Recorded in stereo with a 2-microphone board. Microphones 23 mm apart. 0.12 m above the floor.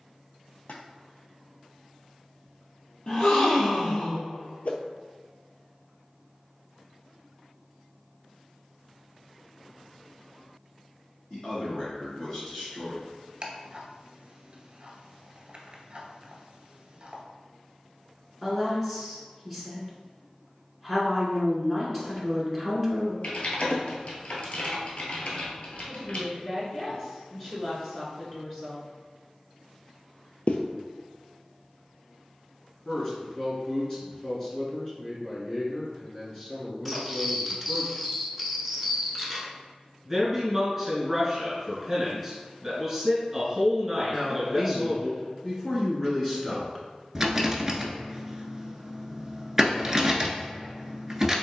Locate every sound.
0.7 s a splash: 65° left (ahead or behind), 0.6 m
3.1 s a gasp: 40° left (ahead or behind), 1.4 m
4.7 s a whoosh: 65° left (ahead or behind), 0.5 m
11.3 s a man speaking: 30° left (ahead or behind), 1.9 m
13.4 s ticking: 40° right (ahead or behind), 0.8 m
18.4 s a woman speaking: 5° left (ahead or behind), 1.2 m
23.2 s typing on a keyboard: 55° left (ahead or behind), 0.9 m
25.9 s a woman speaking: 20° left (ahead or behind), 1.6 m
30.5 s a zipper: 65° left (ahead or behind), 0.5 m
32.9 s a man speaking: 25° left (ahead or behind), 1.3 m
36.9 s cutlery clinking: centre (ahead or behind), 0.8 m
40.0 s a man speaking: 5° right (ahead or behind), 1.6 m
44.1 s a man speaking: 15° left (ahead or behind), 1.1 m
47.1 s a rattle: 15° right (ahead or behind), 0.6 m